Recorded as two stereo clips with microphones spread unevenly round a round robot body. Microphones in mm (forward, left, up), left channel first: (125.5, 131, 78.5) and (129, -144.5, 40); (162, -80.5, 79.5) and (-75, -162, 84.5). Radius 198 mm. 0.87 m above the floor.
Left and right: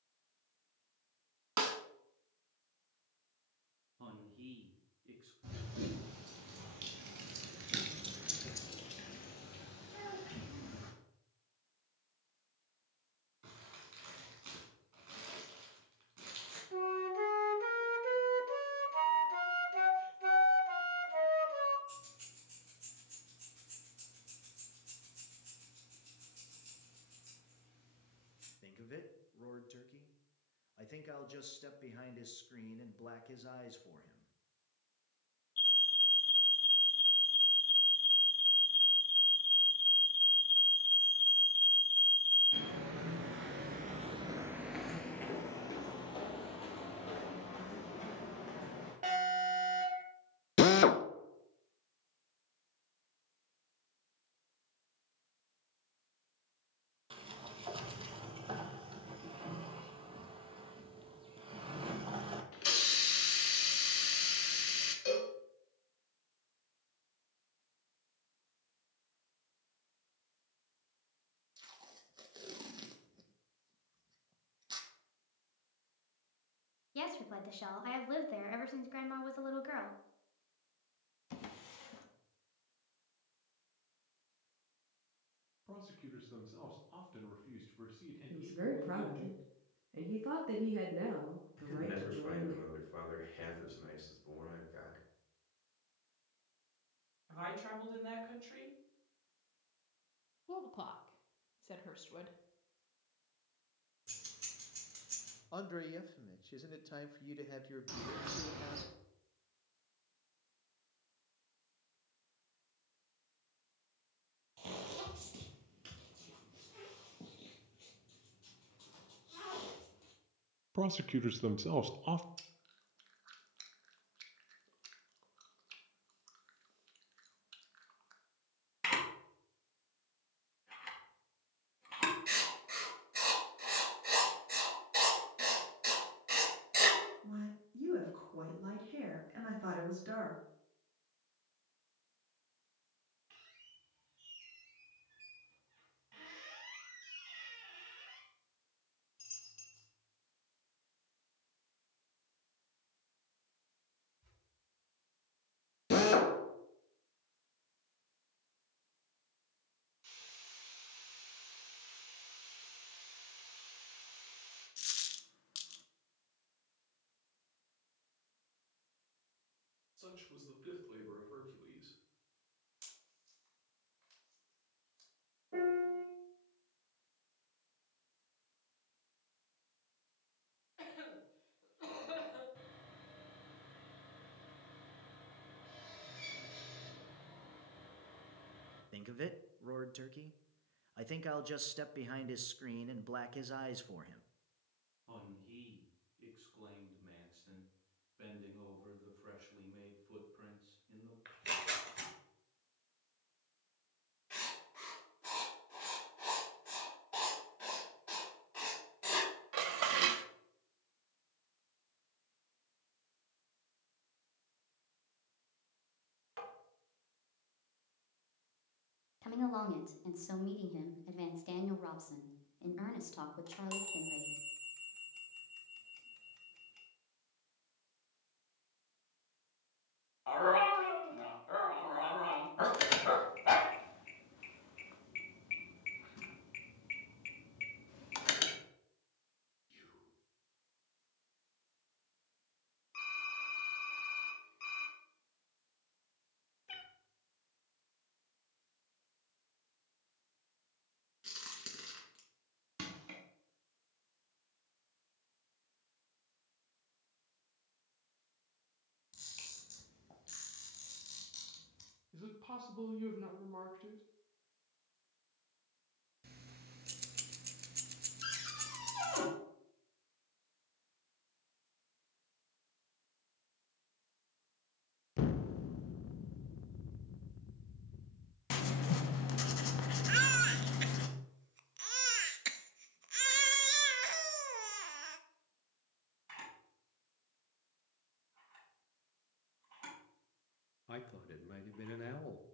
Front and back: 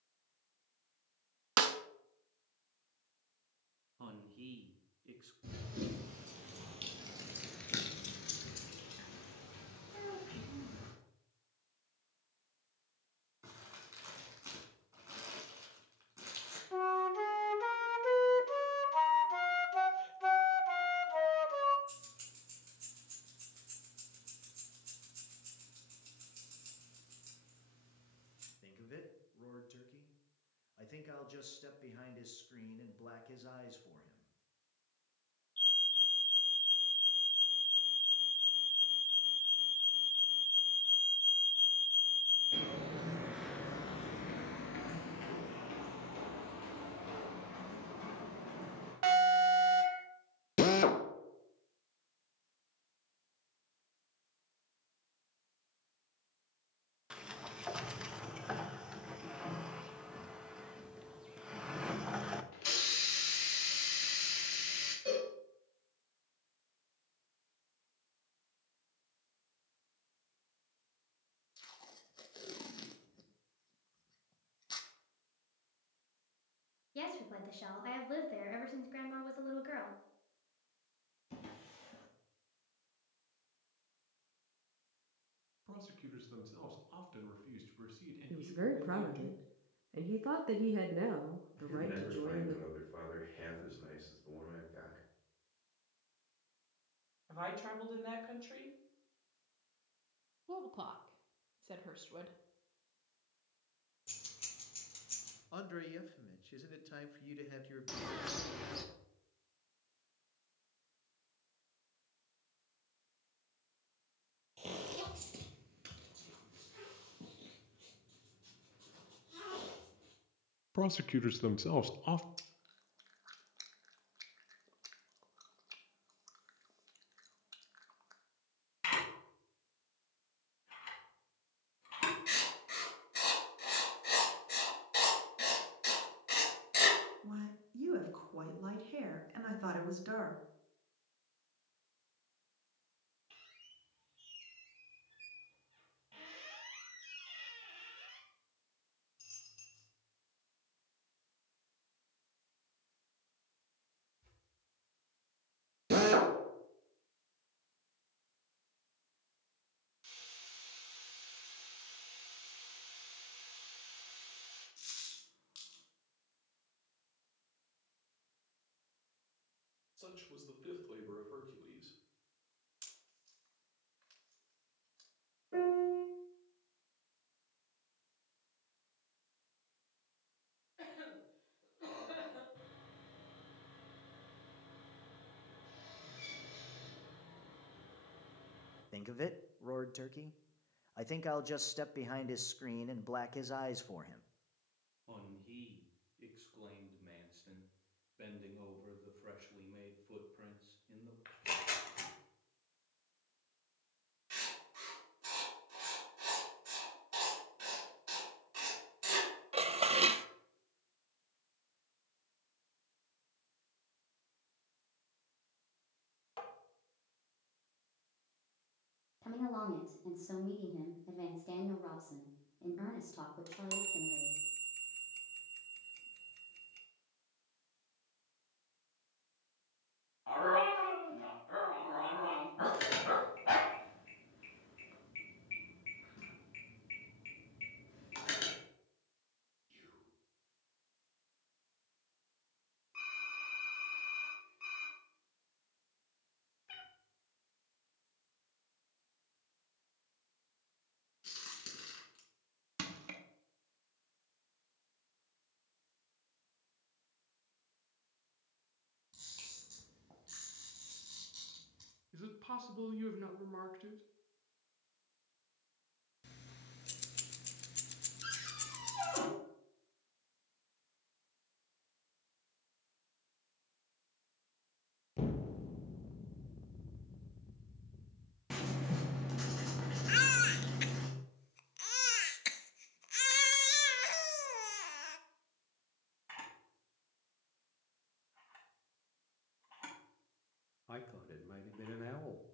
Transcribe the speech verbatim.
Honey explosion. Think of it? Roared Turkey. I think I'll just step behind his screen and black his eyes for him. He was very proud of it, and he thought that he had now the right to join the Andrei Yefimovich, isn't it time for you to have your beard trimmed now? Prosecutors themselves often Such was the fifth labor of Hercules. Think of it? Roared Turkey. I think I'll just step behind his screen and black his eyes for him. Hun-Hee, exclaimed Manston, bending over the freshly made footprints in the Coming along it, and so meeting him, advanced Daniel Robson, in earnest talk with Charlie Kinraid. Is it possible you have not remarked it? I thought it might have been an owl.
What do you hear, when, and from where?
1.6 s a snare drum: 140° right, 0.5 m
4.0 s a man speaking: 135° right, 1.2 m
5.4 s running footsteps: 110° right, 3 m; by 10.9 s 55° left, 3.5 m
9.9 s a child speaking: 135° right, 5 m
13.4 s crumpling: 85° right, 2.5 m
16.7 s a flute: 70° right, 1.2 m
21.9 s keys jangling: 160° right, 2.5 m
28.6 s a man speaking: 45° left, 1.3 m
35.6 s a fire alarm: 100° left, 1.7 m
42.5 s footsteps: 115° right, 1.2 m; by 48.9 s 30° left, 3.5 m
49.0 s an alarm: 155° right, 1.0 m
50.6 s a drill: 50° left, 0.5 m
57.1 s a sliding door: 75° right, 0.9 m
62.5 s a hiss: 50° left, 1.2 m
65.0 s a cowbell: 120° left, 1.9 m
71.6 s tape being pulled: 40° right, 1.1 m
77.0 s a woman speaking: 70° left, 1.6 m
81.3 s a drawer: 90° left, 0.9 m
85.7 s a man speaking: 175° right, 1.3 m
88.3 s a woman speaking: 130° right, 0.9 m
91.6 s a man speaking: 100° left, 3.5 m
97.3 s a woman speaking: 90° right, 5 m
100.5 s a woman speaking: 155° left, 0.7 m
104.1 s keys jangling: 50° right, 2.5 m
105.5 s a man speaking: 10° left, 0.9 m
107.9 s a bird: 70° right, 1.6 m
114.6 s footsteps: 100° right, 1.6 m; by 120.1 s 125° left, 2.5 m
120.8 s a man speaking: 35° right, 0.6 m
122.4 s chewing: 85° right, 0.9 m
128.8 s a camera shutter: 5° left, 3.5 m
132.3 s writing: 30° right, 3.5 m
137.2 s a woman speaking: 145° right, 1.7 m
143.3 s a squeak: 95° right, 2 m
149.2 s a dropped coin: 30° left, 4 m
154.2 s tearing paper: 110° right, 3.5 m
155.9 s a drill: 150° left, 0.9 m
160.0 s frying: 125° right, 3 m
164.8 s a dropped coin: 65° left, 0.5 m
170.0 s a man speaking: 95° right, 4 m
172.8 s a pop: 135° right, 5 m
175.5 s a piano: 125° right, 4 m
180.8 s a cough: 80° left, 3 m
182.6 s sawing: 5° left, 4 m
188.9 s a man speaking: 60° right, 0.6 m
195.1 s a man speaking: 110° right, 2.5 m
201.2 s tearing paper: 35° right, 1.7 m
204.3 s writing: straight behind, 2.5 m
209.5 s dishes clattering: 90° right, 0.5 m
216.4 s tapping: 50° right, 2.5 m
219.2 s a woman speaking: 100° left, 1.4 m
223.5 s a chime: 165° right, 0.6 m
230.3 s a dog barking: 75° left, 1.9 m
232.7 s an alarm: 75° left, 1.1 m
239.7 s whispering: 145° left, 1.2 m
242.9 s typing on a keyboard: 110° left, 2.5 m
246.7 s a cat meowing: 35° left, 0.7 m
251.2 s a crack: straight ahead, 3 m
252.8 s crushing: 140° right, 1.0 m
259.1 s a camera shutter: 130° left, 0.8 m
262.1 s a woman speaking: 150° right, 1.2 m
266.2 s keys jangling: 30° right, 0.8 m
268.2 s a cupboard door: 100° left, 3.5 m
275.2 s an explosion: 70° left, 0.5 m
278.5 s writing: 110° left, 0.7 m
280.1 s a baby crying: 35° right, 0.6 m
286.3 s a camera shutter: 80° right, 4.5 m
290.9 s a man speaking: 85° left, 1.0 m